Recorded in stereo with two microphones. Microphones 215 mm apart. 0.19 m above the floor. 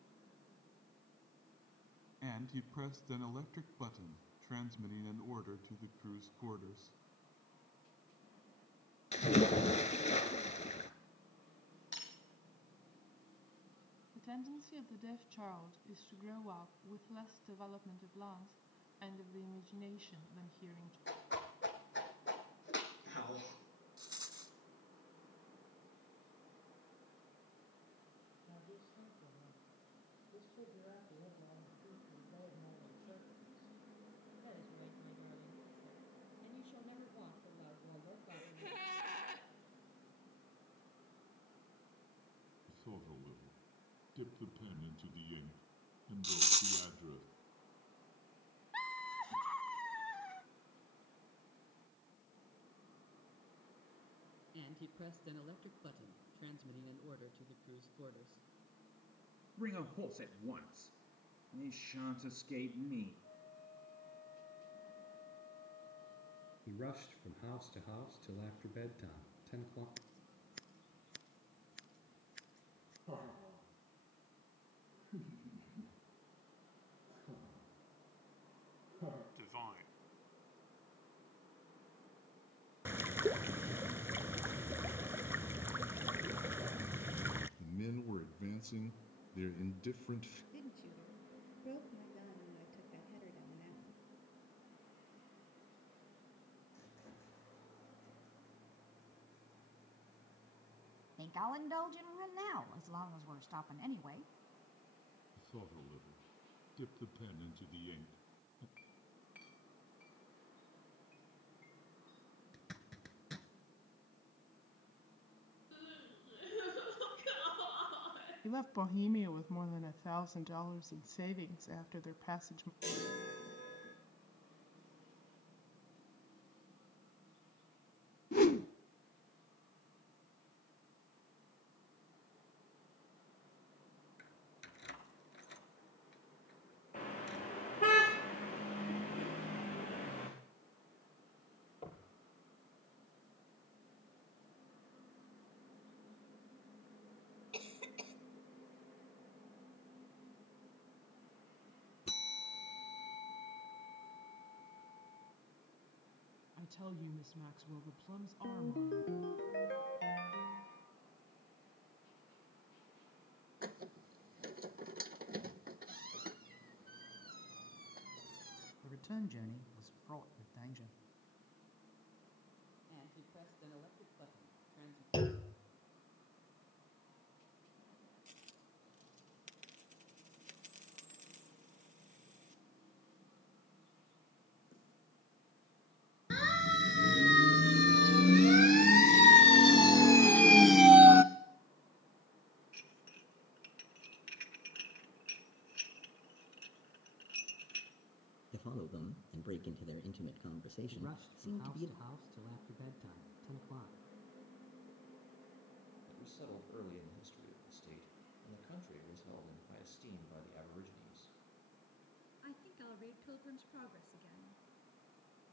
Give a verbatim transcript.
And he pressed an electric button, transmitting an order to the crew's quarters. The tendency of the deaf child is to grow up with less development of lungs and of the imagination than hearing. Ow. And you shall never want for loud Waldorf government. Thought a little, dipped the pen into the ink, and wrote the address. And he pressed an electric button, transmitting an order to the crew's quarters. Bring a horse at once. They shan't escape me. He rushed from house to house till after bedtime, ten o'clock. Divine. The men were advancing their indifferent... Didn't you? Broke my gun when I took that header down an alley. Think I'll indulge in one now, as long as we're stopping anyway. Thought a little, dipped the pen into the ink. He left Bohemia with more than a thousand dollars in savings after their passage. I tell you, Miss Maxwell, the plums are mine. The return journey was fraught with danger. And he pressed an electric button, transmitting. To follow them and break into their intimate conversation seemed to be at house till after bedtime, ten o'clock. It was settled early in the history of the state, and the country was held in high esteem by the Aborigines. I think I'll read Pilgrim's Progress again.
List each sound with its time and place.
2.2 s a man speaking: 20° right (ahead or behind), 1.4 m
9.1 s a splash: 35° left (ahead or behind), 1.5 m
11.9 s breaking glass: 60° left (ahead or behind), 4.5 m
14.2 s a woman speaking: 5° right (ahead or behind), 1.2 m
21.1 s a whoosh: 60° left (ahead or behind), 3.5 m
24.0 s a rattle: 20° right (ahead or behind), 2 m
28.5 s a man speaking: 45° left (ahead or behind), 8.5 m
34.4 s a woman speaking: 30° left (ahead or behind), 3.5 m
38.3 s a gasp: 40° right (ahead or behind), 1.6 m
42.7 s a man speaking: 25° right (ahead or behind), 1.6 m
46.2 s a rattle: 30° right (ahead or behind), 0.7 m
48.7 s laughter: 5° left (ahead or behind), 1.0 m
54.5 s a man speaking: 25° right (ahead or behind), 2 m
59.6 s a man speaking: 20° right (ahead or behind), 2 m
63.2 s a flute: 45° left (ahead or behind), 4.5 m
66.7 s a man speaking: 50° left (ahead or behind), 3 m
70.0 s scissors: 60° right (ahead or behind), 0.7 m
73.1 s laughter: 25° right (ahead or behind), 9 m
79.3 s a man speaking: 15° right (ahead or behind), 1.2 m
82.8 s a bird: 10° right (ahead or behind), 0.6 m
87.6 s a man speaking: 40° left (ahead or behind), 1.4 m
90.5 s a woman speaking: 40° left (ahead or behind), 4 m
96.7 s a squeak: 10° left (ahead or behind), 6.5 m
101.2 s a woman speaking: 20° right (ahead or behind), 1.1 m
105.4 s a man speaking: 25° left (ahead or behind), 1.9 m
108.8 s a clink: 5° right (ahead or behind), 8.5 m
112.5 s a zipper: centre (ahead or behind), 1.7 m
115.7 s crying: 65° left (ahead or behind), 6.5 m
118.4 s a woman speaking: 15° left (ahead or behind), 1.0 m
122.8 s a chime: 55° left (ahead or behind), 7 m
128.3 s a whoosh: 45° left (ahead or behind), 0.8 m
134.2 s keys jangling: 60° left (ahead or behind), 2 m
136.9 s a car horn: 35° left (ahead or behind), 7.5 m
141.8 s knocking: 25° left (ahead or behind), 3.5 m
147.5 s a cough: 30° right (ahead or behind), 1.6 m
152.1 s a bell: 30° left (ahead or behind), 0.6 m
156.6 s a woman speaking: 25° right (ahead or behind), 1.2 m
158.4 s a ringtone: 65° left (ahead or behind), 1.5 m
163.6 s a squeak: 45° right (ahead or behind), 0.6 m
168.8 s a man speaking: 15° left (ahead or behind), 1.1 m
172.9 s a man speaking: 10° left (ahead or behind), 7 m
175.1 s a clunk: 20° left (ahead or behind), 1.8 m
178.3 s a dropped coin: 35° right (ahead or behind), 2 m
184.7 s a snare drum: 60° left (ahead or behind), 9.5 m
186.3 s a siren: 65° left (ahead or behind), 2 m; by 191.2 s 10° right (ahead or behind), 1.2 m
192.7 s dishes clattering: 55° right (ahead or behind), 1.4 m
198.5 s a man speaking: 30° left (ahead or behind), 2 m
200.9 s a man speaking: 20° right (ahead or behind), 1.6 m
206.1 s a man speaking: 55° left (ahead or behind), 5.5 m
212.4 s a woman speaking: 50° left (ahead or behind), 2.5 m